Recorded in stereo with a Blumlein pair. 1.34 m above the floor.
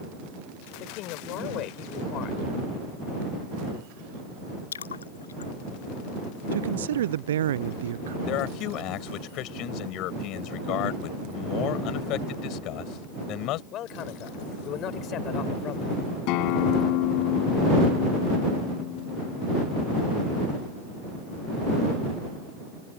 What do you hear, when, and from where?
0.8 s a woman speaking: 40° left
4.7 s a splash: 70° left
6.5 s a man speaking: 60° right
8.3 s a man speaking: 40° left
13.7 s a man speaking: 35° left
16.3 s a guitar: 40° left